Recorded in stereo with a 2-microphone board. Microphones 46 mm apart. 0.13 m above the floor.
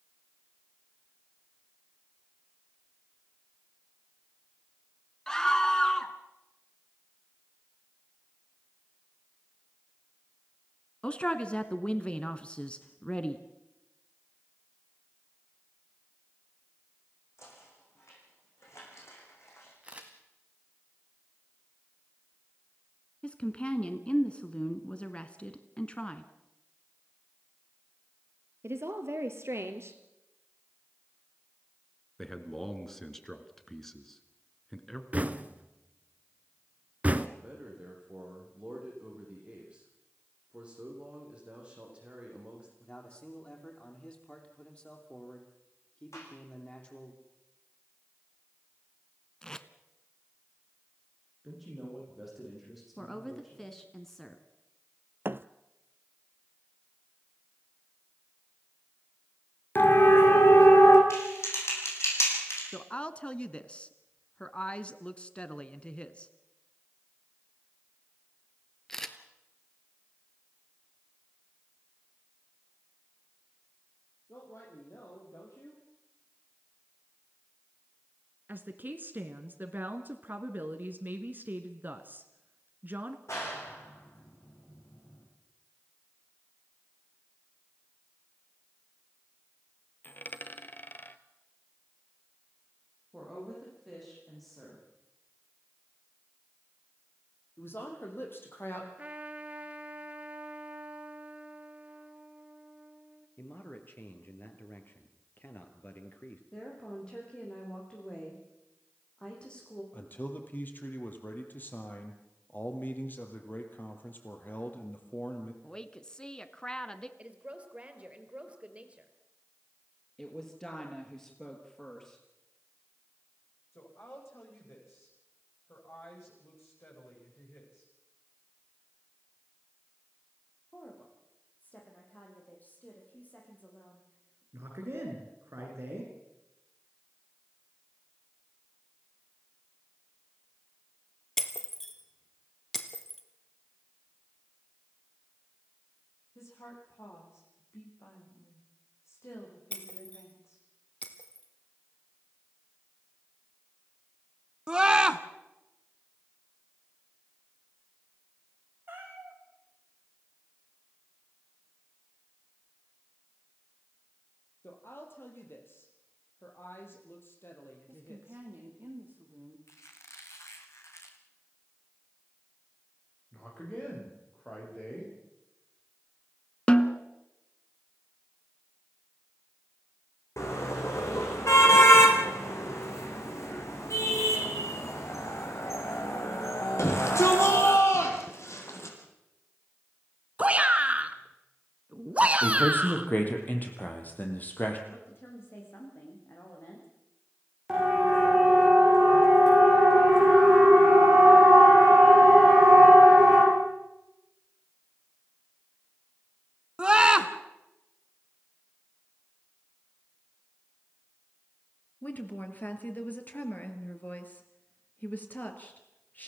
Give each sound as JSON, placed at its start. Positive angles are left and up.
{"t": 5.3, "sound": "a scream", "side_deg": 15, "distance_m": 1.5}
{"t": 11.0, "sound": "a man speaking", "side_deg": 20, "distance_m": 1.1}
{"t": 17.4, "sound": "knocking", "side_deg": 70, "distance_m": 6.5}
{"t": 19.8, "sound": "a camera shutter", "side_deg": -25, "distance_m": 2.5}
{"t": 23.2, "sound": "a woman speaking", "side_deg": 25, "distance_m": 1.1}
{"t": 28.6, "sound": "a woman speaking", "side_deg": -60, "distance_m": 2.5}
{"t": 32.2, "sound": "a man speaking", "side_deg": 10, "distance_m": 2.0}
{"t": 35.1, "sound": "knocking", "side_deg": -30, "distance_m": 1.0}
{"t": 37.4, "sound": "a man speaking", "side_deg": -25, "distance_m": 6.5}
{"t": 42.8, "sound": "a man speaking", "side_deg": 25, "distance_m": 4.5}
{"t": 46.1, "sound": "a gunshot", "side_deg": 80, "distance_m": 5.5}
{"t": 49.4, "sound": "tape being pulled", "side_deg": 15, "distance_m": 0.9}
{"t": 51.4, "sound": "a man speaking", "side_deg": -5, "distance_m": 7.0}
{"t": 53.0, "sound": "a woman speaking", "side_deg": 10, "distance_m": 1.4}
{"t": 55.2, "sound": "a thud", "side_deg": -50, "distance_m": 0.5}
{"t": 59.8, "sound": "a siren", "side_deg": 45, "distance_m": 3.0}
{"t": 61.1, "sound": "typing on a keyboard", "side_deg": 65, "distance_m": 6.0}
{"t": 62.7, "sound": "a woman speaking", "side_deg": 25, "distance_m": 1.1}
{"t": 68.9, "sound": "a camera shutter", "side_deg": 10, "distance_m": 1.4}
{"t": 74.3, "sound": "a man speaking", "side_deg": 70, "distance_m": 4.5}
{"t": 78.5, "sound": "a woman speaking", "side_deg": -40, "distance_m": 1.3}
{"t": 83.3, "sound": "a clap", "side_deg": 70, "distance_m": 8.0}
{"t": 90.0, "sound": "a dropped coin", "side_deg": 40, "distance_m": 1.0}
{"t": 93.1, "sound": "a woman speaking", "side_deg": 0, "distance_m": 7.5}
{"t": 97.6, "sound": "a woman speaking", "side_deg": 50, "distance_m": 5.0}
{"t": 99.0, "sound": "a trumpet", "side_deg": -25, "distance_m": 1.4}
{"t": 103.4, "sound": "a man speaking", "side_deg": 45, "distance_m": 2.5}
{"t": 106.5, "sound": "a woman speaking", "side_deg": 20, "distance_m": 8.0}
{"t": 109.9, "sound": "a man speaking", "side_deg": 40, "distance_m": 3.0}
{"t": 115.6, "sound": "a woman speaking", "side_deg": 15, "distance_m": 1.0}
{"t": 117.2, "sound": "a woman speaking", "side_deg": -25, "distance_m": 2.5}
{"t": 120.2, "sound": "a woman speaking", "side_deg": 10, "distance_m": 3.0}
{"t": 123.7, "sound": "a woman speaking", "side_deg": 65, "distance_m": 9.0}
{"t": 130.7, "sound": "a woman speaking", "side_deg": 35, "distance_m": 6.5}
{"t": 134.5, "sound": "a man speaking", "side_deg": -65, "distance_m": 9.0}
{"t": 141.4, "sound": "breaking glass", "side_deg": 5, "distance_m": 1.6}
{"t": 146.3, "sound": "a woman speaking", "side_deg": 70, "distance_m": 8.5}
{"t": 149.7, "sound": "breaking glass", "side_deg": 30, "distance_m": 2.5}
{"t": 154.7, "sound": "a scream", "side_deg": -20, "distance_m": 1.0}
{"t": 158.9, "sound": "a cat meowing", "side_deg": -40, "distance_m": 5.0}
{"t": 164.6, "sound": "a woman speaking", "side_deg": 50, "distance_m": 4.0}
{"t": 167.9, "sound": "a woman speaking", "side_deg": -40, "distance_m": 5.0}
{"t": 169.7, "sound": "a squeak", "side_deg": 75, "distance_m": 2.5}
{"t": 173.3, "sound": "a man speaking", "side_deg": 25, "distance_m": 9.5}
{"t": 176.7, "sound": "a snare drum", "side_deg": 20, "distance_m": 0.9}
{"t": 180.4, "sound": "a car horn", "side_deg": 80, "distance_m": 3.5}
{"t": 186.8, "sound": "a shout", "side_deg": 70, "distance_m": 5.0}
{"t": 190.4, "sound": "a shout", "side_deg": -25, "distance_m": 1.3}
{"t": 192.4, "sound": "a man speaking", "side_deg": 35, "distance_m": 3.5}
{"t": 194.9, "sound": "a woman speaking", "side_deg": 50, "distance_m": 7.5}
{"t": 197.7, "sound": "a siren", "side_deg": -15, "distance_m": 10.0}
{"t": 206.8, "sound": "a scream", "side_deg": -20, "distance_m": 1.4}
{"t": 212.0, "sound": "a woman speaking", "side_deg": 35, "distance_m": 2.5}